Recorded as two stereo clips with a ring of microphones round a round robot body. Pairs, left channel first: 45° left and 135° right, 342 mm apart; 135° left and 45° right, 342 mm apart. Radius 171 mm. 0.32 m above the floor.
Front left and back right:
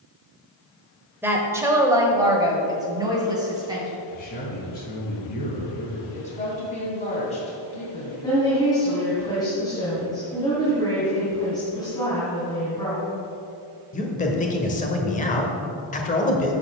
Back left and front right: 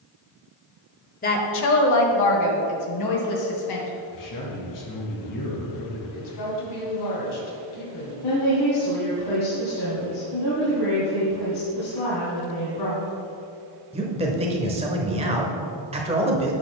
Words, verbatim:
That cello-like largo with its noiseless suspension. Checking stone here. It's got to be enlarged. Deepen. Then they hastily replaced the stones, and over the grave they placed the slab that lay in rock. You've been thinking of selling me out? After all the business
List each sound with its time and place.
1.2 s a woman speaking: 150° left, 1.0 m; by 3.9 s 145° left, 2.5 m
4.1 s a man speaking: 105° left, 3 m
6.1 s a woman speaking: 115° left, 2.5 m
8.2 s a woman speaking: 120° left, 2.5 m
13.9 s a man speaking: 5° left, 1.1 m